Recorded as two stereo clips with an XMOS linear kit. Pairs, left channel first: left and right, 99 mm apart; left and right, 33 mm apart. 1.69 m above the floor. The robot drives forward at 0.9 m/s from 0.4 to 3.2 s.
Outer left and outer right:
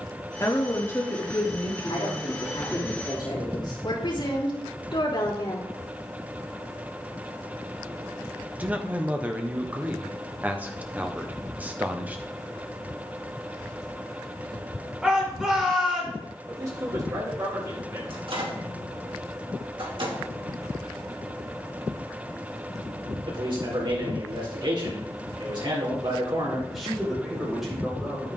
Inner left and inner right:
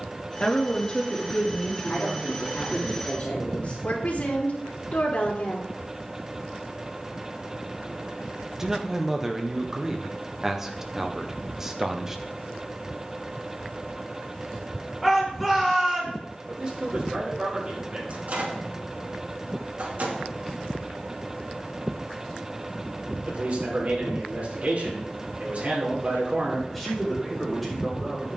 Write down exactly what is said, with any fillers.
Everyone took it good I don't naturedly. think you have to be vegetables. Work resumed. Doorbell again. "Do not my mother and you agree?" asked Albert, astonished. Outside! But this killed the entire property unit. The police never made any investigation. It was handled by the coroner. The sheet of the paper which he held up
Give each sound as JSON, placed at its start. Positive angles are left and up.
{"t": 0.4, "sound": "a woman speaking", "side_deg": 30, "distance_m": 2.5}
{"t": 1.9, "sound": "a woman speaking", "side_deg": 60, "distance_m": 3.5}
{"t": 3.8, "sound": "a woman speaking", "side_deg": 55, "distance_m": 4.0}
{"t": 8.6, "sound": "a man speaking", "side_deg": -15, "distance_m": 1.2}
{"t": 15.0, "sound": "a shout", "side_deg": -10, "distance_m": 4.5}
{"t": 16.5, "sound": "a man speaking", "side_deg": -35, "distance_m": 4.0}
{"t": 18.1, "sound": "a microwave", "side_deg": -60, "distance_m": 3.0}
{"t": 23.3, "sound": "a man speaking", "side_deg": -55, "distance_m": 4.5}
{"t": 26.7, "sound": "a man speaking", "side_deg": 0, "distance_m": 6.5}